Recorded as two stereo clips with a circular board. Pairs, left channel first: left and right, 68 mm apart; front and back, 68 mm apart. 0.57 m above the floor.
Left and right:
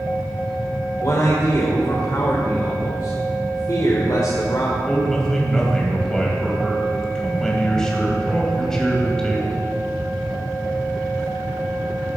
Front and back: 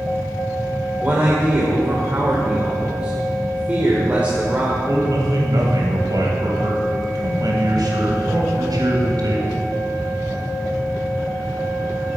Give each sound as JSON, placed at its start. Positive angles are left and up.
{"t": 1.0, "sound": "a man speaking", "azimuth_deg": 115, "distance_m": 1.6}
{"t": 4.8, "sound": "a man speaking", "azimuth_deg": 170, "distance_m": 2.5}